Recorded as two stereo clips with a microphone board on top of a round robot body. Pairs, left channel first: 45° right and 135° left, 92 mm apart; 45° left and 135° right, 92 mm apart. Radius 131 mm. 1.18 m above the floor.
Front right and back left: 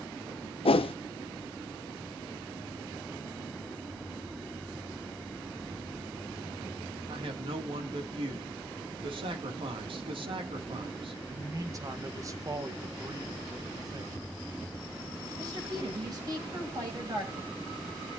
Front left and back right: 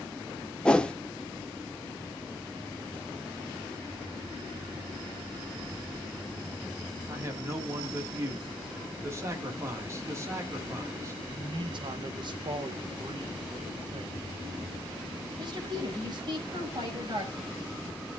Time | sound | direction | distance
0.7 | a whoosh | 35° right | 0.8 m
7.1 | a man speaking | 165° left | 2.5 m
11.3 | a man speaking | 170° right | 1.4 m
15.4 | a woman speaking | straight behind | 6.5 m